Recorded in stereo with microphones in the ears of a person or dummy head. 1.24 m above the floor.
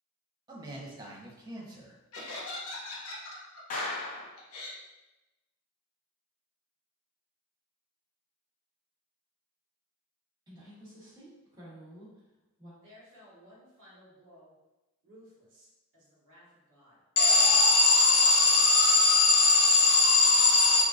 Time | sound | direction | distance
0.5 | a man speaking | 25° right (ahead or behind) | 0.6 m
2.1 | laughter | 80° left | 0.9 m
3.7 | a clap | 40° left (ahead or behind) | 0.7 m
10.5 | a woman speaking | 25° right (ahead or behind) | 1.2 m
12.8 | a woman speaking | 65° right (ahead or behind) | 1.6 m
17.2 | an alarm | 45° left (ahead or behind) | 0.5 m